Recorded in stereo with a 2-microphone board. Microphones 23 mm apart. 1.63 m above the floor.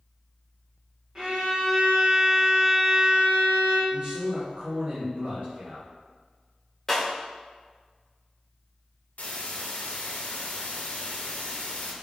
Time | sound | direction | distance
1.1 | a violin | 30° right (ahead or behind) | 1.0 m
3.9 | a man speaking | 70° right (ahead or behind) | 0.7 m
6.9 | breaking glass | 20° left (ahead or behind) | 0.9 m
9.2 | a hiss | 70° left (ahead or behind) | 0.6 m